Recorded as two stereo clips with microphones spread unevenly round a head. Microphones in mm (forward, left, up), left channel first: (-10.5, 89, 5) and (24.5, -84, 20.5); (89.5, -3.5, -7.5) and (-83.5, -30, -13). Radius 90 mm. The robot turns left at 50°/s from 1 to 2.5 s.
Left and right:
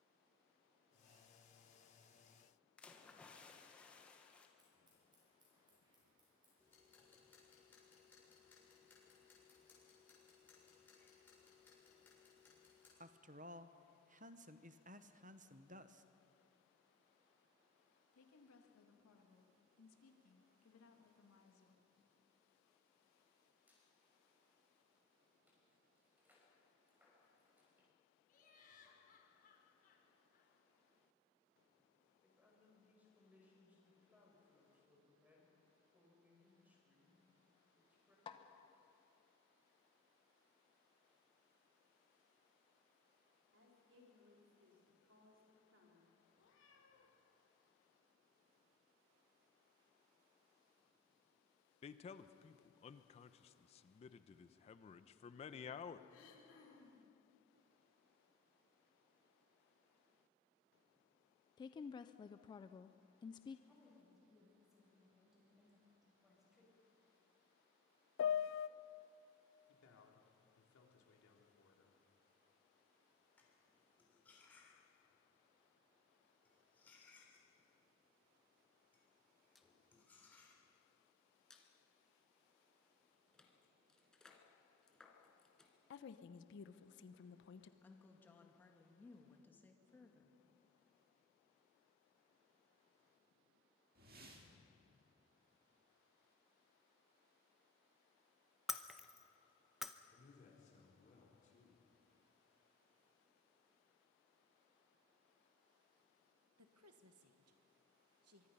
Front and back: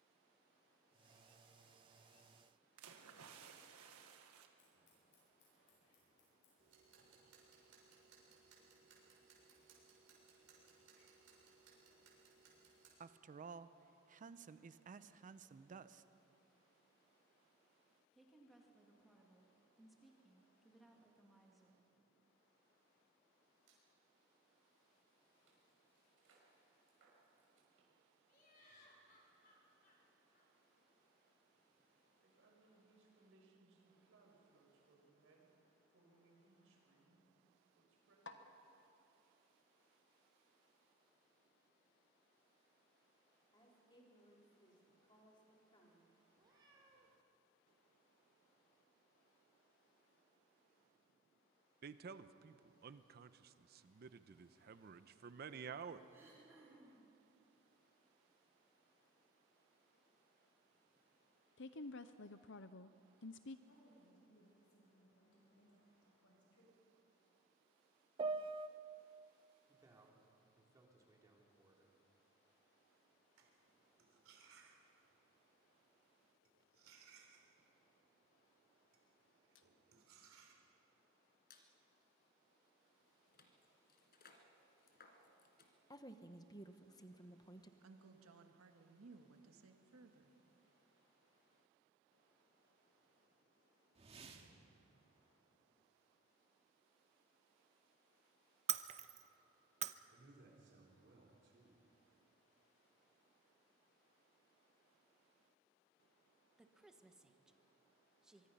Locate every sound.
2.8 s a splash: 175° right, 1.9 m
4.6 s scissors: 10° right, 8.5 m
6.6 s ticking: straight behind, 7 m
13.0 s a man speaking: 125° right, 0.8 m
18.1 s a woman speaking: 100° left, 2.5 m
23.7 s a squeak: 160° right, 6.5 m
28.3 s laughter: 55° left, 5.5 m
32.2 s a woman speaking: 160° right, 6 m
38.3 s a snare drum: 40° left, 1.3 m
43.5 s a woman speaking: 55° right, 4.5 m
46.4 s a cat meowing: 120° left, 3.5 m
51.8 s a man speaking: 160° left, 0.8 m
56.1 s throat clearing: 110° left, 5.5 m
61.6 s a woman speaking: 35° left, 0.6 m
63.7 s a woman speaking: 10° left, 8.5 m
68.2 s a piano: 125° left, 0.5 m
69.7 s a man speaking: 115° left, 3.5 m
73.4 s cutlery clinking: 175° right, 3.5 m
79.5 s a squeak: 10° left, 1.3 m
81.5 s a squeak: 10° left, 2.5 m
85.9 s a woman speaking: 75° left, 0.9 m
87.8 s a woman speaking: 175° right, 1.9 m
94.0 s a whoosh: 115° right, 2 m
98.7 s breaking glass: 160° right, 0.7 m
100.1 s a man speaking: 155° left, 4 m
106.6 s a woman speaking: 85° right, 1.5 m